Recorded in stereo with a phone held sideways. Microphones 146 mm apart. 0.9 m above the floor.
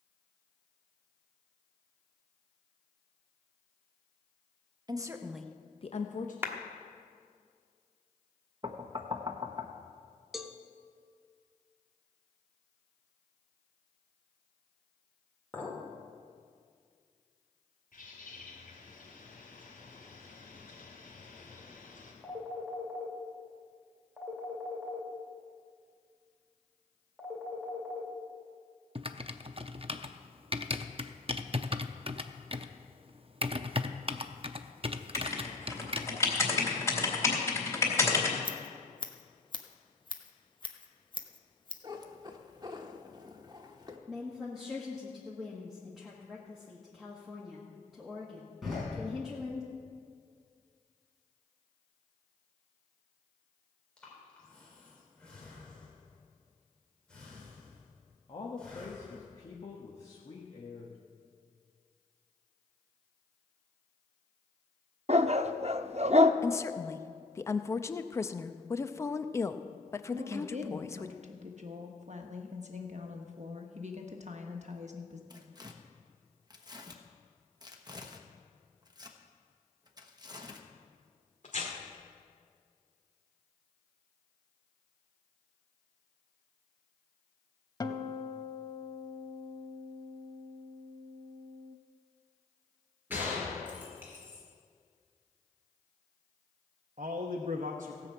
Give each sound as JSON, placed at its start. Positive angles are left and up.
{"t": 4.9, "sound": "a woman speaking", "side_deg": -30, "distance_m": 1.0}
{"t": 6.4, "sound": "a clap", "side_deg": -15, "distance_m": 1.2}
{"t": 8.6, "sound": "knocking", "side_deg": -30, "distance_m": 0.9}
{"t": 10.3, "sound": "a cowbell", "side_deg": 0, "distance_m": 0.9}
{"t": 15.5, "sound": "a clink", "side_deg": 10, "distance_m": 2.0}
{"t": 17.9, "sound": "a bird", "side_deg": 80, "distance_m": 4.5}
{"t": 22.2, "sound": "a phone ringing", "side_deg": -10, "distance_m": 2.5}
{"t": 28.9, "sound": "typing on a keyboard", "side_deg": -40, "distance_m": 0.5}
{"t": 35.1, "sound": "writing", "side_deg": 20, "distance_m": 3.0}
{"t": 38.5, "sound": "scissors", "side_deg": 35, "distance_m": 0.9}
{"t": 41.8, "sound": "a cat meowing", "side_deg": -30, "distance_m": 1.1}
{"t": 44.1, "sound": "a woman speaking", "side_deg": 0, "distance_m": 1.5}
{"t": 48.6, "sound": "a door slam", "side_deg": 0, "distance_m": 5.0}
{"t": 54.0, "sound": "breathing", "side_deg": 5, "distance_m": 3.5}
{"t": 58.3, "sound": "a man speaking", "side_deg": 45, "distance_m": 1.3}
{"t": 65.1, "sound": "a dog barking", "side_deg": -50, "distance_m": 0.5}
{"t": 66.4, "sound": "a woman speaking", "side_deg": 20, "distance_m": 0.6}
{"t": 70.1, "sound": "a woman speaking", "side_deg": -55, "distance_m": 1.3}
{"t": 75.3, "sound": "tearing paper", "side_deg": -30, "distance_m": 1.0}
{"t": 81.4, "sound": "tearing paper", "side_deg": 55, "distance_m": 2.0}
{"t": 87.8, "sound": "a guitar", "side_deg": 30, "distance_m": 0.8}
{"t": 93.1, "sound": "a gunshot", "side_deg": -10, "distance_m": 3.5}
{"t": 97.0, "sound": "a man speaking", "side_deg": -60, "distance_m": 0.8}